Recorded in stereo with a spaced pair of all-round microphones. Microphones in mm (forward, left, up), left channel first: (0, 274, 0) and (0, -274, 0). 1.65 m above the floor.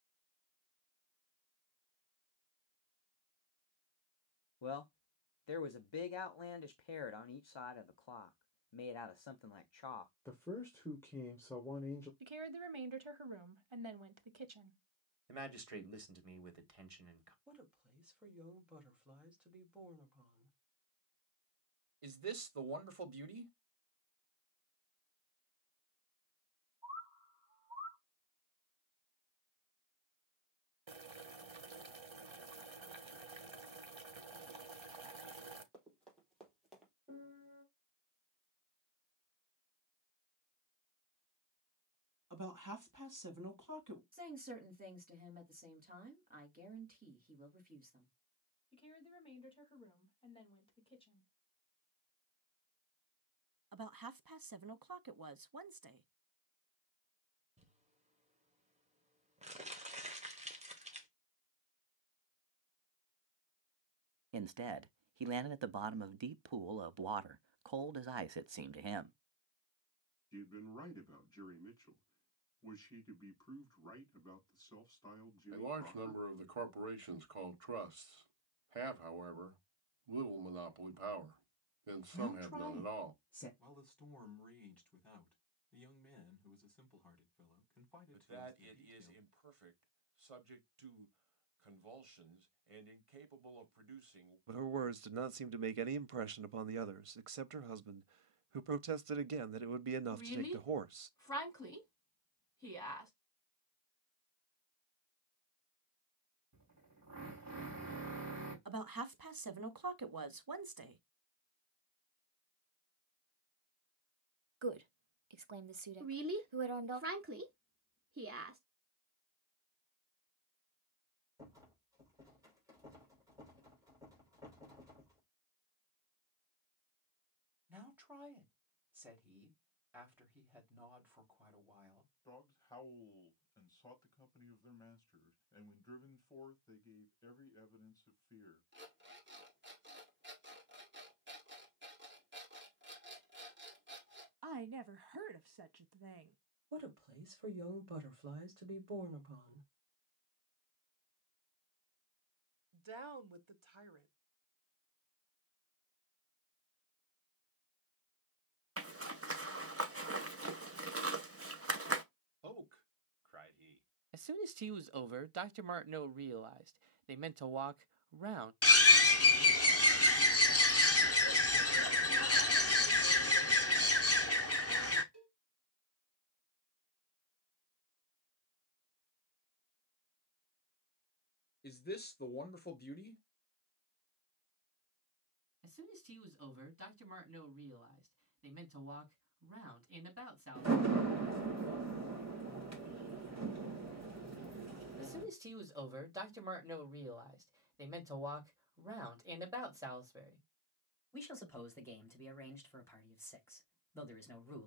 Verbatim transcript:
Well, there was a big outlandish parrot on each side of the clock, made out of something like chalk. The first who came saw one angel. She carried the remainder to her room and then went to the kitchen. The magistrate listened to me with attention and... What a place for young butterflies to be born upon. Is this the wonderful beauty? About half past seven o'clock. Saying certain things to him at the same time, I guarantee he will refuse them. She carried the remainder to her room and then went to the kitchen. About half past seven o'clock it was, Wednesday. Instead, he landed at the bottom of a deep pool of water, cold as ice it seemed to him. She had been right about Jerry Mitchell. Was she to be proved right about the self-styled Jimmy A large Potter? Number of the corporations called trusts have, however, little monopoly power, and some have none at all. While the storm raged without, the young man, who was a simple-hearted fellow, confided but to that it detail. Is imperfect, subject to convulsions, and incapable of producing... But her words did not seem to make any impression upon the others, except her husband, who protested again that it would be enough really? to take the horse. Frankly? He asked. About half past seven o'clock it was, Wednesday. Good, exclaimed the Sudak. Really? Who had armed all... Frankly? He asked. Now try it, said he, after he had gnawed for quite a while. Dogs howled and sought the company of their masters, and when driven forth they gave every evidence of fear. I never heard of such a thing. What a place for young butterflies to be born upon. Down with the tyrant. Oak, cried he. As soon as tea was over, Doctor Martineau realized they meant to walk round. Is this the wonderful beauty? As soon as tea was over, Doctor Martineau realized they meant to walk round and about South. As soon as tea was over, Doctor Martineau realized they meant to walk round and about Salisbury. We shall suppose the game to be arranged for a party of six, though there is no rule.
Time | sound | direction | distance
4.6 | a man speaking | 55° left (ahead or behind) | 0.6 m
10.2 | a man speaking | 5° left (ahead or behind) | 1.2 m
12.2 | a woman speaking | 60° right (ahead or behind) | 1.1 m
15.3 | a man speaking | 80° right | 1.6 m
17.5 | a woman speaking | centre (ahead or behind) | 3 m
22.0 | a man speaking | 70° right (ahead or behind) | 1.1 m
26.8 | a bird | 10° right (ahead or behind) | 5 m
30.9 | boiling | 55° right (ahead or behind) | 1.0 m
35.7 | running footsteps | centre (ahead or behind) | 4 m
37.1 | a piano | 15° right (ahead or behind) | 4 m
42.3 | a woman speaking | 35° right (ahead or behind) | 2 m
44.1 | a woman speaking | 15° right (ahead or behind) | 3.5 m
48.7 | a woman speaking | 10° left (ahead or behind) | 2.5 m
53.7 | a woman speaking | 40° right (ahead or behind) | 0.6 m
57.6 | crumpling | 10° right (ahead or behind) | 1.3 m
64.3 | a man speaking | 55° right (ahead or behind) | 0.6 m
70.3 | a man speaking | 5° left (ahead or behind) | 4.5 m
75.5 | a man speaking | 75° right (ahead or behind) | 1.3 m
82.1 | a woman speaking | 20° left (ahead or behind) | 3 m
83.6 | a man speaking | 5° left (ahead or behind) | 4 m
88.1 | a man speaking | 70° right (ahead or behind) | 1.3 m
94.5 | a man speaking | 70° right (ahead or behind) | 0.7 m
100.1 | a woman speaking | 5° left (ahead or behind) | 4 m
106.5 | a drill | 30° right (ahead or behind) | 3 m
108.7 | a woman speaking | 40° right (ahead or behind) | 0.8 m
114.6 | a woman speaking | 60° right (ahead or behind) | 1.0 m
116.0 | a woman speaking | 25° right (ahead or behind) | 0.6 m
121.4 | a rattle | 5° right (ahead or behind) | 3.5 m
127.7 | a woman speaking | 5° right (ahead or behind) | 3.5 m
132.2 | a man speaking | 5° left (ahead or behind) | 2 m
138.7 | an alarm clock | 20° right (ahead or behind) | 2 m
144.4 | a woman speaking | 45° right (ahead or behind) | 0.6 m
146.7 | a woman speaking | 75° right (ahead or behind) | 1.5 m
152.7 | a woman speaking | 55° right (ahead or behind) | 1.0 m
158.8 | a zipper | 25° right (ahead or behind) | 0.9 m
162.4 | a man speaking | 65° right (ahead or behind) | 1.1 m
164.1 | a man speaking | 65° right (ahead or behind) | 0.6 m
168.6 | a bird | 25° left (ahead or behind) | 0.8 m
175.1 | a cowbell | 40° right (ahead or behind) | 2.5 m
181.6 | a man speaking | 20° left (ahead or behind) | 1.1 m
185.6 | a man speaking | 25° right (ahead or behind) | 3.5 m
190.6 | a door slam | 30° right (ahead or behind) | 1.9 m
195.0 | a man speaking | 5° right (ahead or behind) | 3 m
201.1 | a man speaking | 5° left (ahead or behind) | 3.5 m